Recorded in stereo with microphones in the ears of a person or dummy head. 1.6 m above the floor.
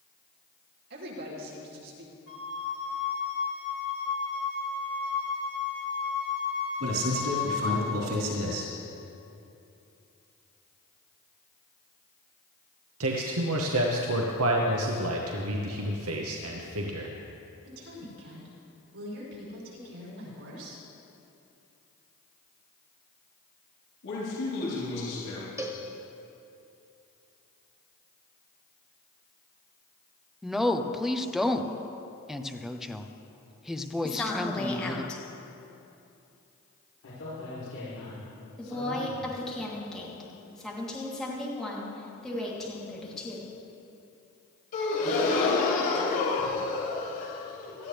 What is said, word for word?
Everybody seems to speak. What a sensitive, refined little face it is. Takes two more steps toward quietness of light to read the human face and figure. But tell me, Cat, will your people take care of my horse? When feudalism was established. No, please don't, answered Ocho, his voice trembling. Out. I felt that I was getting on. The Boy of the Cannon Gate, seventeen seventy-one through eighteen thirty-two.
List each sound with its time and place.
0.9 s a woman speaking: 60° right (ahead or behind), 3 m
2.3 s a flute: 60° right (ahead or behind), 2.5 m
6.8 s a man speaking: 85° right, 4 m
13.0 s a man speaking: 80° right, 1.1 m
17.6 s a woman speaking: 80° right, 5.5 m
24.0 s a man speaking: 65° left (ahead or behind), 3.5 m
25.6 s a cowbell: 10° right (ahead or behind), 1.3 m
30.4 s a woman speaking: centre (ahead or behind), 0.7 m
34.0 s a woman speaking: 10° left (ahead or behind), 1.7 m
37.0 s a man speaking: 80° left, 5.5 m
38.6 s a woman speaking: 5° left (ahead or behind), 3 m
44.7 s a gasp: 50° left (ahead or behind), 2.5 m